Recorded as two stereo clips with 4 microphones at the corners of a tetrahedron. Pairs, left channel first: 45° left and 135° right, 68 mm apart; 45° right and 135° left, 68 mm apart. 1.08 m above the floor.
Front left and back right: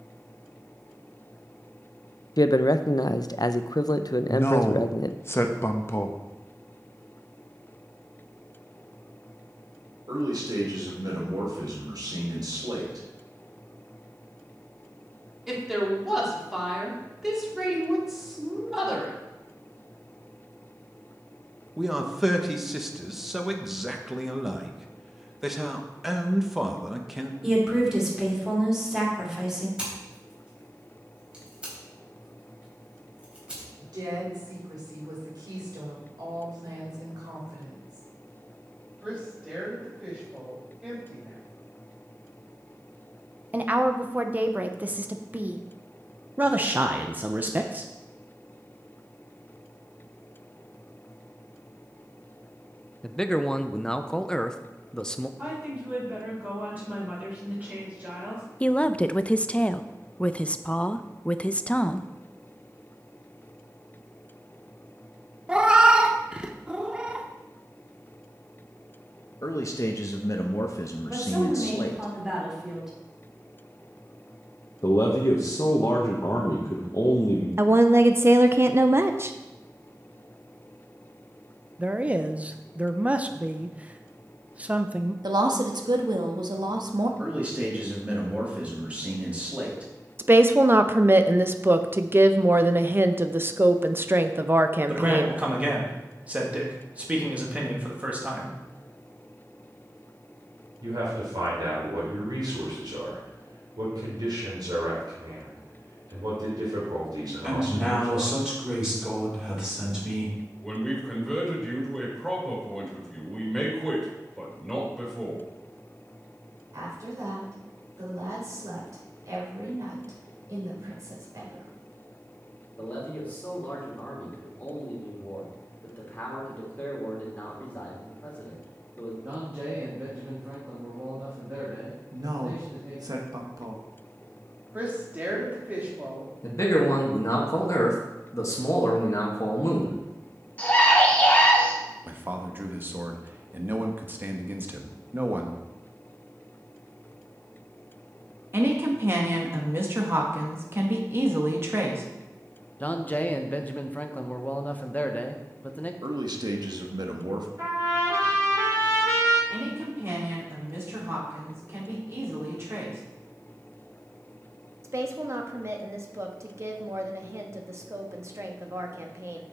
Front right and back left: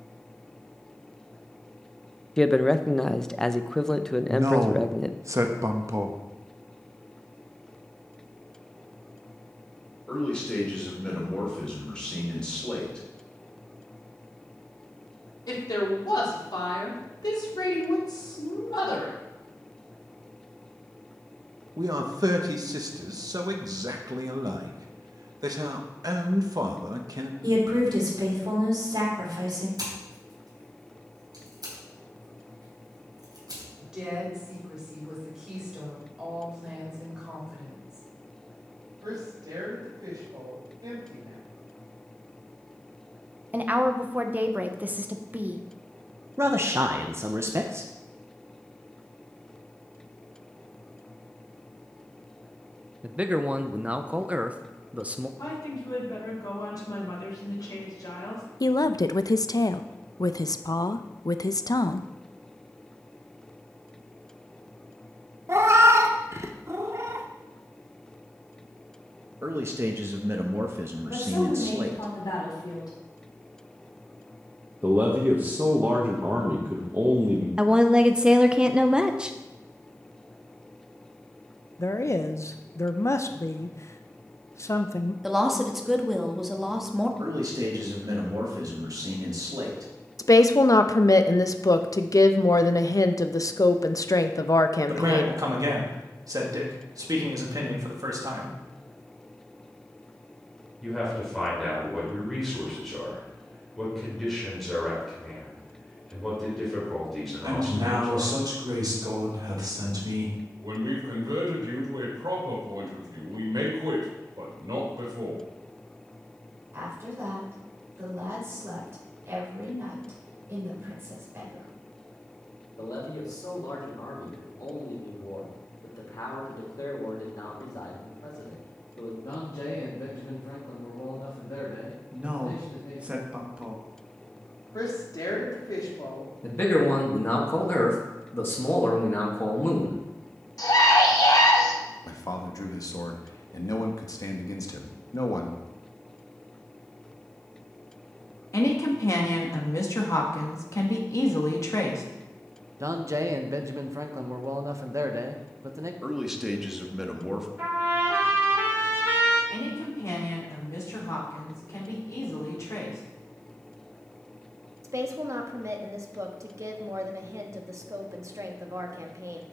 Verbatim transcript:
She had been recognized as equivalent to an empress no, regnant. Said Ban Po. Early stages of metamorphism are seen in slate. If there was fire, this rain would smother it. We are thirty sisters, so exactly alike, that our own father can... He had proved his faithfulness, sacrificing. Dead secrecy was the keystone of all plans and confidence. Briss stared at the fishbowl, empty now. An hour before daybreak, this is to be. Rather shy in some respects. The bigger one will now call Earth the small. I think you had better go on to my mother's in the Changed Isles. He loved it with his tail, with his paw, with his tongue. Early stages of metamorphism are seen in slate. On the battlefield. The levy of so large an army could only be... A one-legged sailor can't know much. There is, there must be, something... The loss of its goodwill was a loss more... Early stages of metamorphism are seen in slate. Space will not permit in this book to give more than a hint of the scope and strength of our campaign. The grant will come again, said Dick, speaking his opinion for the first time. You have to find out what your resources are, what conditions are at command, and what the difficulties and And now such grace God hath sent me. When we've converted you to a proper point of view, we may quit, but not before. After that, the lad slept every night in the princess' bedroom. The levy of so large an army could only be war, but the power to declare war did not reside in the president. So John Jay and Benjamin Franklin were well enough in their bed. No, said Ban Po. Briss stared at the fishbowl. The bigger one we now call Earth, the smaller we now call Moon. My father drew his sword, and no one could stand against him. No one. Any companion of Mister Hopkins can be easily traced. John Jay and Benjamin Franklin were well enough in their day, but the next... Early stages of metamorphosis. Any companion of Mister Hopkins can be easily traced. Space will not permit in this book to give more than a hint of the scope and strength of our campaign.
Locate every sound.
2.4 s a man speaking: 40° left, 0.5 m
4.3 s a man speaking: 95° left, 1.0 m
10.1 s a man speaking: 120° right, 3.5 m
15.5 s a woman speaking: 50° right, 2.5 m
21.8 s a man speaking: 140° left, 1.0 m
27.4 s a woman speaking: 140° left, 3 m
29.8 s scissors: 150° left, 4 m
33.8 s a woman speaking: 145° right, 4.5 m
39.0 s a woman speaking: 150° left, 5 m
43.5 s a woman speaking: 175° left, 0.8 m
46.4 s a man speaking: 165° left, 0.7 m
53.0 s a man speaking: 110° left, 0.6 m
55.4 s a woman speaking: 70° right, 3.5 m
58.6 s a woman speaking: 25° right, 0.5 m
65.5 s a cat meowing: 155° left, 0.8 m
69.4 s a man speaking: 85° left, 0.8 m
71.1 s a woman speaking: 55° right, 3.5 m
74.8 s a man speaking: 80° left, 1.1 m
77.6 s a woman speaking: 155° right, 0.6 m
81.8 s a man speaking: 70° right, 0.6 m
85.2 s a woman speaking: 140° right, 1.2 m
87.2 s a man speaking: 155° left, 3 m
90.2 s a woman speaking: 80° right, 0.6 m
94.9 s a man speaking: 155° left, 2 m
100.8 s a man speaking: 135° right, 3 m
107.4 s a woman speaking: 145° left, 3.5 m
110.6 s a man speaking: 135° left, 4 m
116.7 s a woman speaking: 175° right, 4.5 m
122.8 s a man speaking: 20° right, 3 m
129.2 s a man speaking: 75° right, 2.0 m
132.1 s a man speaking: 155° right, 1.7 m
134.7 s a woman speaking: 70° right, 2.5 m
136.4 s a man speaking: 5° left, 1.8 m
140.6 s a scream: 25° right, 2.5 m
142.1 s a man speaking: 75° right, 1.1 m
148.5 s a woman speaking: 85° right, 1.7 m
152.8 s a man speaking: 105° left, 0.9 m
156.0 s a man speaking: 140° right, 1.3 m
157.6 s a trumpet: 165° right, 4.5 m
159.5 s a woman speaking: 85° right, 3.5 m
164.8 s a woman speaking: 175° left, 1.2 m